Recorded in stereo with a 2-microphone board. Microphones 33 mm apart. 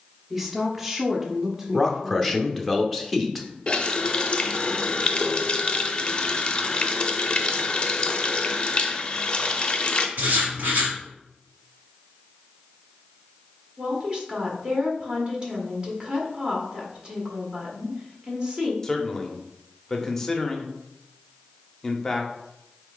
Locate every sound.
0.3 s a woman speaking: 5° right (ahead or behind), 0.8 m; by 2.7 s 10° right (ahead or behind), 1.5 m
1.7 s a man speaking: centre (ahead or behind), 0.8 m
3.7 s a running tap: 30° left (ahead or behind), 0.6 m
10.2 s writing: 75° right (ahead or behind), 2.0 m
13.8 s a woman speaking: 30° right (ahead or behind), 1.5 m
18.8 s a man speaking: 15° left (ahead or behind), 0.7 m